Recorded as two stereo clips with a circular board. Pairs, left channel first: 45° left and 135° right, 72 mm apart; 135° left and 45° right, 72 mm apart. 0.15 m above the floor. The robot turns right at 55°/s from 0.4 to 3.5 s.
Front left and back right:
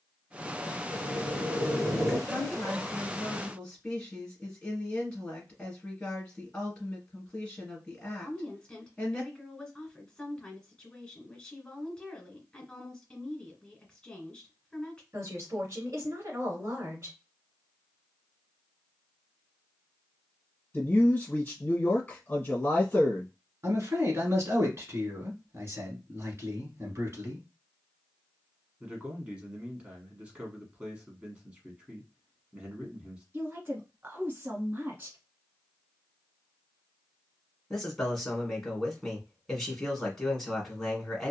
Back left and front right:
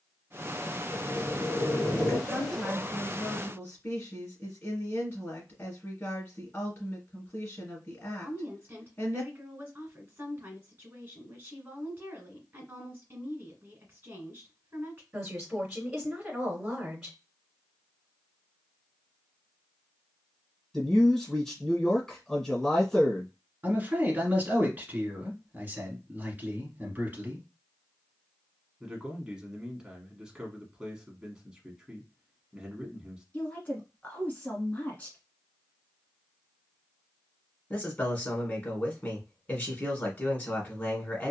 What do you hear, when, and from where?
0.9 s boiling: 75° left, 1.7 m; by 2.2 s 145° left, 1.7 m
2.3 s a woman speaking: 45° left, 1.5 m; by 9.2 s 110° left, 1.5 m
8.2 s a woman speaking: 20° right, 1.6 m
15.1 s a woman speaking: 125° right, 1.9 m
20.7 s a man speaking: 70° left, 1.3 m
23.6 s a man speaking: 100° right, 1.8 m
28.8 s a man speaking: 100° right, 1.2 m
33.3 s a woman speaking: 175° right, 1.4 m
37.7 s a man speaking: 125° left, 1.2 m